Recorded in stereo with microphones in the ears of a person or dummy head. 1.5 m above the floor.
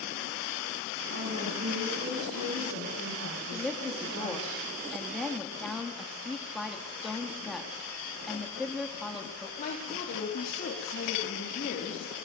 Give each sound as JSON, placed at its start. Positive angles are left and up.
{"t": 1.1, "sound": "a woman speaking", "side_deg": -80, "distance_m": 10.0}
{"t": 3.5, "sound": "a woman speaking", "side_deg": 0, "distance_m": 2.0}
{"t": 9.6, "sound": "a woman speaking", "side_deg": 45, "distance_m": 3.5}